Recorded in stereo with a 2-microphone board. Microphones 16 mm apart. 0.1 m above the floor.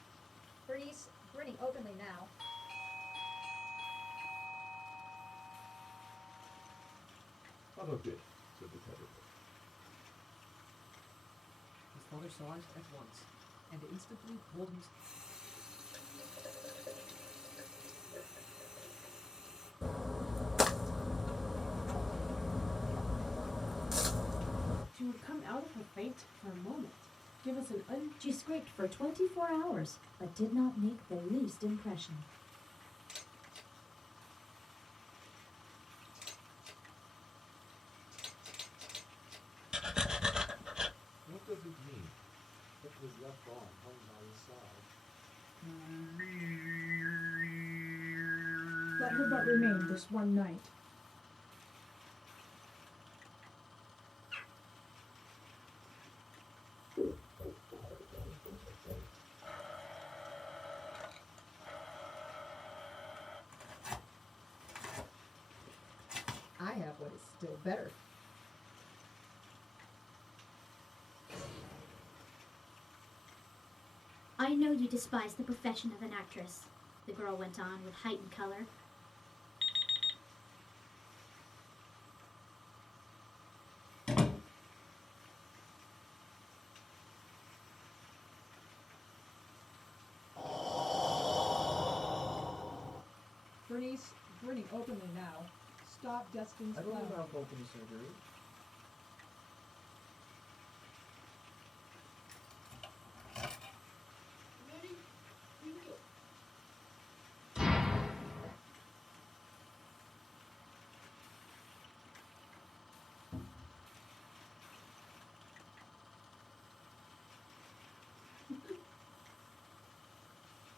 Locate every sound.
0.7 s a woman speaking: 20° right (ahead or behind), 1.3 m
2.4 s a doorbell: 45° right (ahead or behind), 3 m
7.8 s a man speaking: 35° right (ahead or behind), 1.5 m
11.9 s a man speaking: 5° right (ahead or behind), 1.5 m
15.0 s a running tap: 70° right (ahead or behind), 2.5 m
19.8 s a splash: 25° right (ahead or behind), 0.9 m
24.9 s a woman speaking: 25° right (ahead or behind), 1.4 m
28.2 s a woman speaking: 30° left (ahead or behind), 1.8 m
33.1 s a camera shutter: 60° right (ahead or behind), 2 m
39.7 s breathing: 55° right (ahead or behind), 0.5 m
41.3 s a man speaking: 20° right (ahead or behind), 1.7 m
43.0 s a man speaking: 45° right (ahead or behind), 2.5 m
45.6 s singing: 45° left (ahead or behind), 0.7 m
49.0 s a woman speaking: 40° right (ahead or behind), 1.3 m
54.3 s a bird: 10° left (ahead or behind), 0.7 m
57.0 s scissors: 75° right (ahead or behind), 0.7 m
59.4 s a blender: 30° left (ahead or behind), 0.8 m
63.5 s tearing paper: 65° right (ahead or behind), 2.5 m
66.6 s a woman speaking: 5° left (ahead or behind), 1.3 m
71.3 s an explosion: 45° right (ahead or behind), 2 m
74.4 s a woman speaking: 5° left (ahead or behind), 1.2 m
79.6 s an alarm clock: 5° left (ahead or behind), 1.0 m
84.1 s a door slam: 50° left (ahead or behind), 1.8 m
90.4 s breathing: 5° left (ahead or behind), 0.7 m
93.7 s a woman speaking: 45° right (ahead or behind), 2.5 m
96.7 s a man speaking: 50° right (ahead or behind), 2.5 m
102.3 s keys jangling: 55° left (ahead or behind), 1.6 m
104.5 s a child speaking: 50° left (ahead or behind), 1.6 m
107.5 s an explosion: 70° right (ahead or behind), 2 m
113.3 s a cupboard door: 30° right (ahead or behind), 0.8 m
118.5 s laughter: 25° right (ahead or behind), 2 m